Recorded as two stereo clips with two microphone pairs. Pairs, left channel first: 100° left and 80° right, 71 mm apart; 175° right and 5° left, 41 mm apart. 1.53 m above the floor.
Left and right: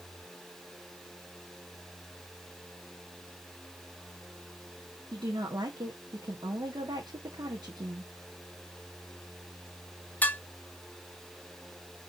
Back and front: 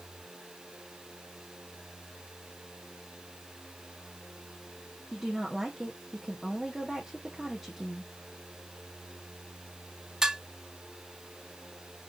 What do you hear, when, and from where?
5.1 s a woman speaking: 80° right, 1.2 m
10.2 s dishes clattering: 65° left, 0.6 m